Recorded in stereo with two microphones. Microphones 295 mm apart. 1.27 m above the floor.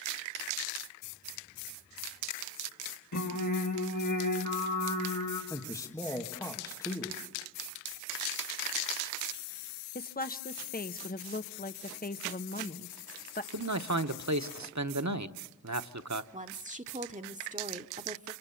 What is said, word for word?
Into small cups, too. His fleshless face would have looked like the face of a mummy, but... Couldn't I find a place to spend the night? laughed Luca. Once she told him the story of a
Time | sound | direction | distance
3.1 | singing | 65° left (ahead or behind) | 3.5 m
5.5 | a man speaking | 10° left (ahead or behind) | 1.8 m
9.9 | a woman speaking | 30° left (ahead or behind) | 0.9 m
13.5 | a man speaking | 65° right (ahead or behind) | 0.9 m
16.3 | a woman speaking | 25° right (ahead or behind) | 0.7 m